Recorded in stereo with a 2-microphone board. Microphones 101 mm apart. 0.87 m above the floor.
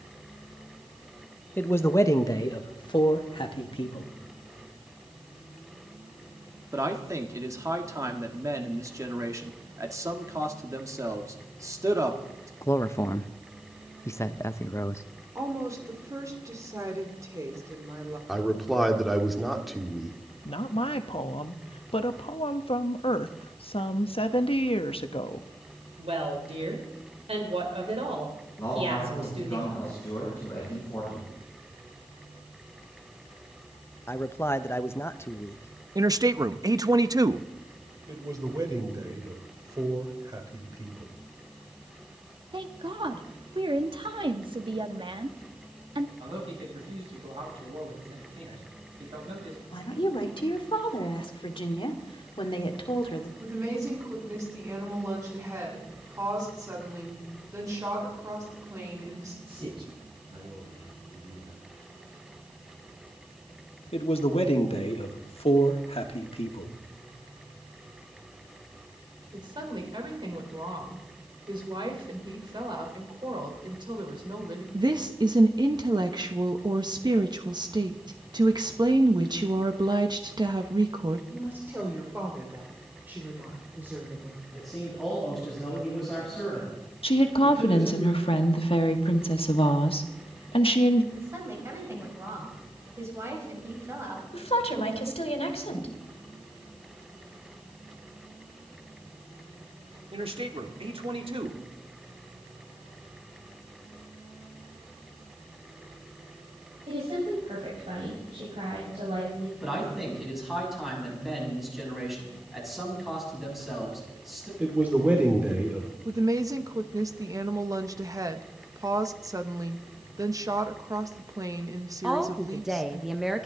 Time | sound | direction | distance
1.6 | a man speaking | 15° left (ahead or behind) | 1.0 m
6.7 | a man speaking | 30° right (ahead or behind) | 1.8 m
12.6 | a man speaking | 25° left (ahead or behind) | 0.7 m
15.3 | a woman speaking | 30° right (ahead or behind) | 2.5 m
18.3 | a man speaking | centre (ahead or behind) | 1.7 m
20.4 | a woman speaking | 65° left (ahead or behind) | 0.9 m
26.0 | a woman speaking | 75° right (ahead or behind) | 3.5 m
28.6 | a man speaking | 25° left (ahead or behind) | 8.5 m
34.1 | a man speaking | 25° left (ahead or behind) | 0.7 m
36.0 | a man speaking | 40° right (ahead or behind) | 0.6 m
38.1 | a man speaking | 35° right (ahead or behind) | 2.5 m
42.5 | a woman speaking | 55° right (ahead or behind) | 1.4 m
46.2 | a man speaking | 80° right | 8 m
49.7 | a woman speaking | 55° left (ahead or behind) | 1.9 m
53.4 | a woman speaking | 35° right (ahead or behind) | 8.5 m
59.5 | a man speaking | 60° right (ahead or behind) | 9 m
63.9 | a man speaking | 70° left (ahead or behind) | 1.8 m
69.3 | a woman speaking | 50° right (ahead or behind) | 4 m
74.7 | a woman speaking | 45° right (ahead or behind) | 1.0 m
81.3 | a woman speaking | 20° right (ahead or behind) | 2.5 m
84.5 | a man speaking | centre (ahead or behind) | 7 m
87.0 | a woman speaking | 65° left (ahead or behind) | 1.6 m
91.1 | a woman speaking | 25° right (ahead or behind) | 6 m
94.3 | a woman speaking | 85° left | 2.5 m
100.1 | a man speaking | 65° right (ahead or behind) | 2 m
106.9 | a woman speaking | 85° right | 5.5 m
109.6 | a man speaking | centre (ahead or behind) | 7 m
114.6 | a man speaking | 15° right (ahead or behind) | 2 m
116.0 | a woman speaking | 35° right (ahead or behind) | 1.0 m
122.0 | a woman speaking | 5° right (ahead or behind) | 1.0 m